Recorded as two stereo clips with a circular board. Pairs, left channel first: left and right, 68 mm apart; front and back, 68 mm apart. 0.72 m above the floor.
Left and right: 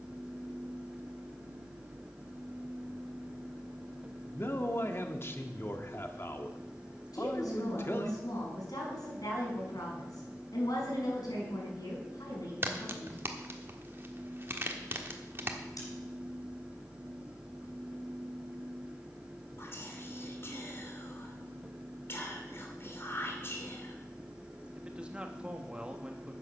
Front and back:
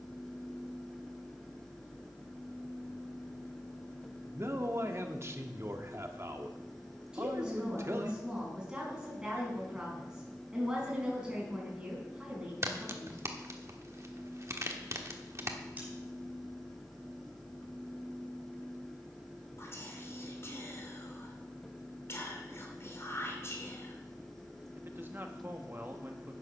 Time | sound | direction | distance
4.2 | a man speaking | 135° left | 1.1 m
7.1 | a woman speaking | 100° left | 5.5 m
12.6 | a crack | 140° right | 1.2 m
15.8 | scissors | 115° left | 7.5 m
19.6 | whispering | 45° left | 3 m
24.8 | a man speaking | 150° right | 1.3 m